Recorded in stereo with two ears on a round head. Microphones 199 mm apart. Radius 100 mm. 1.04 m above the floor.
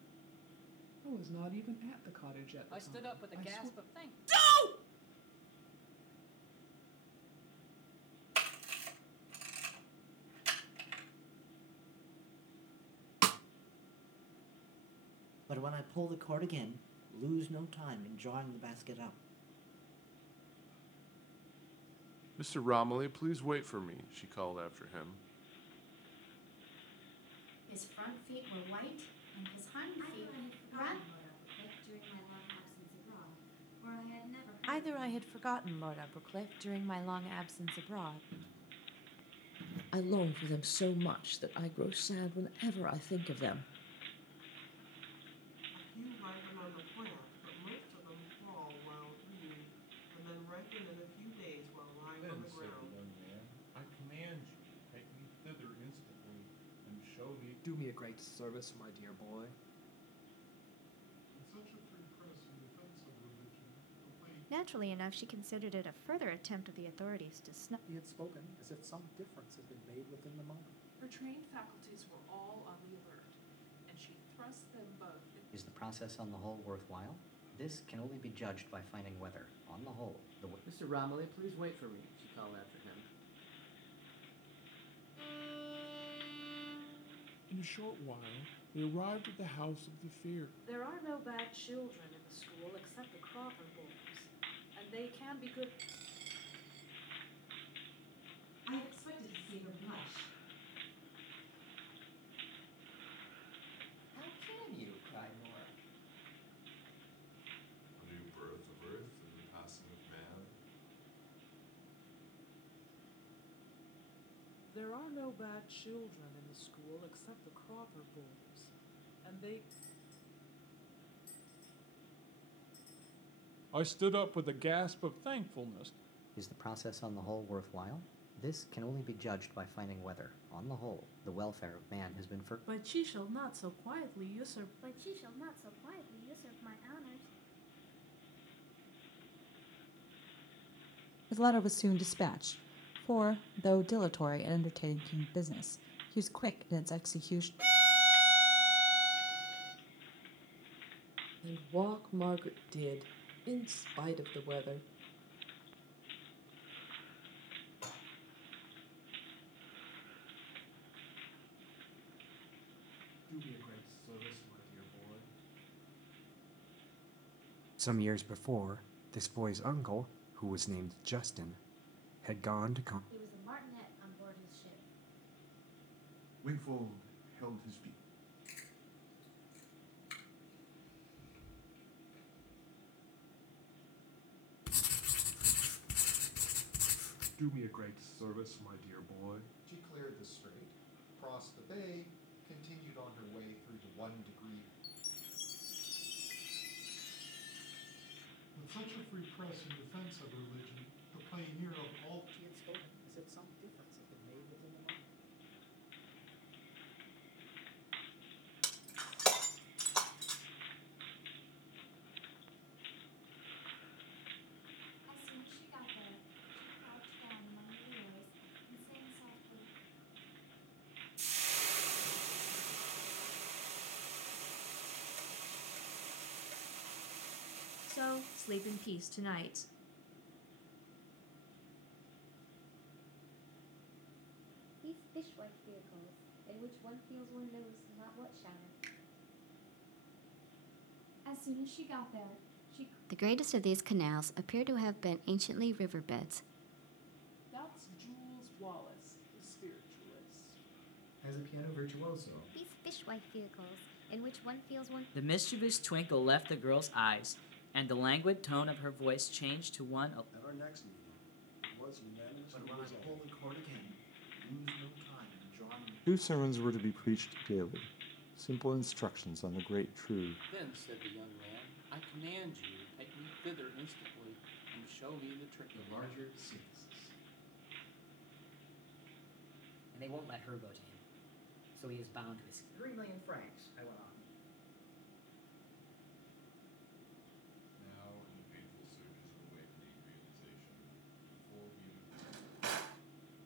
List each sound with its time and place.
1.0 s a woman speaking: 35° right (ahead or behind), 1.4 m
2.7 s a man speaking: centre (ahead or behind), 2.5 m
4.3 s a shout: 50° right (ahead or behind), 1.2 m
8.3 s a camera shutter: 30° right (ahead or behind), 5 m
13.2 s a snare drum: 75° right (ahead or behind), 0.5 m
15.5 s a man speaking: 30° right (ahead or behind), 1.2 m
22.4 s a man speaking: centre (ahead or behind), 0.6 m
27.7 s a woman speaking: 85° left, 6 m
30.0 s a woman speaking: 45° left (ahead or behind), 8.5 m
34.7 s a woman speaking: centre (ahead or behind), 0.8 m
38.3 s a dropped coin: 65° right (ahead or behind), 5 m
39.9 s a man speaking: 40° left (ahead or behind), 0.6 m
45.7 s a woman speaking: 70° left (ahead or behind), 7 m
52.2 s a man speaking: 35° right (ahead or behind), 4 m
57.6 s a man speaking: 15° left (ahead or behind), 1.4 m
61.3 s a man speaking: 65° left (ahead or behind), 9.5 m
64.5 s a woman speaking: 65° right (ahead or behind), 0.6 m
67.9 s a man speaking: 10° right (ahead or behind), 2 m
71.0 s a woman speaking: 65° right (ahead or behind), 3.5 m
75.5 s a man speaking: 5° left (ahead or behind), 2.0 m
80.7 s a man speaking: 55° right (ahead or behind), 1.2 m
85.2 s a violin: centre (ahead or behind), 1.3 m
87.5 s a woman speaking: 30° left (ahead or behind), 0.7 m
90.6 s a woman speaking: 5° left (ahead or behind), 3.5 m
95.8 s a dropped coin: 65° right (ahead or behind), 3 m
98.7 s a woman speaking: 70° left (ahead or behind), 9.5 m
104.1 s a woman speaking: 25° left (ahead or behind), 7.5 m
108.0 s a man speaking: 80° left, 5.5 m
114.7 s a woman speaking: 25° left (ahead or behind), 1.2 m
119.7 s a bell: 25° left (ahead or behind), 8 m
123.7 s a man speaking: 25° right (ahead or behind), 0.7 m
126.4 s a man speaking: 15° left (ahead or behind), 0.8 m
132.7 s a woman speaking: 50° right (ahead or behind), 1.1 m
134.8 s a woman speaking: 10° right (ahead or behind), 3 m
141.3 s a woman speaking: 15° left (ahead or behind), 0.6 m
147.6 s a violin: 10° right (ahead or behind), 2.5 m
151.4 s a woman speaking: 20° right (ahead or behind), 1.1 m
157.8 s dishes clattering: 30° left (ahead or behind), 3 m
163.3 s a man speaking: 20° left (ahead or behind), 7.5 m
167.8 s a man speaking: 20° right (ahead or behind), 0.6 m
173.1 s a woman speaking: 80° right, 5.5 m
176.4 s a man speaking: 65° right (ahead or behind), 1.7 m
178.4 s chewing: 45° left (ahead or behind), 4 m
184.7 s writing: 65° left (ahead or behind), 1.3 m
187.4 s a man speaking: 80° right, 1.5 m
189.7 s a man speaking: 25° left (ahead or behind), 5.5 m
194.8 s a chime: 65° left (ahead or behind), 1.9 m
198.6 s a man speaking: 25° left (ahead or behind), 7 m
202.3 s a man speaking: 55° right (ahead or behind), 5 m
208.6 s breaking glass: 5° left (ahead or behind), 3 m
215.1 s a woman speaking: 70° left (ahead or behind), 6.5 m
221.2 s frying: 30° right (ahead or behind), 0.9 m
227.9 s a woman speaking: 60° left (ahead or behind), 1.2 m
234.8 s a woman speaking: 25° right (ahead or behind), 1.6 m
238.8 s a finger snap: 50° right (ahead or behind), 2.5 m
241.2 s a woman speaking: 60° right (ahead or behind), 2.5 m
243.1 s a woman speaking: 65° right (ahead or behind), 0.6 m
247.5 s a woman speaking: 20° left (ahead or behind), 2.0 m
251.2 s a man speaking: 85° left, 4 m
252.6 s a woman speaking: 70° left (ahead or behind), 0.8 m
255.2 s a man speaking: 65° left (ahead or behind), 0.7 m
260.3 s a man speaking: 70° left (ahead or behind), 2 m
262.5 s a man speaking: 65° right (ahead or behind), 5.5 m
266.1 s a man speaking: 15° left (ahead or behind), 0.6 m
270.5 s a man speaking: 25° right (ahead or behind), 1.9 m
275.7 s a man speaking: 70° left (ahead or behind), 8 m
279.9 s a man speaking: 10° right (ahead or behind), 3 m
282.7 s a man speaking: 50° left (ahead or behind), 3.5 m
287.8 s a man speaking: 45° left (ahead or behind), 8 m
292.1 s a drawer: 70° right (ahead or behind), 1.9 m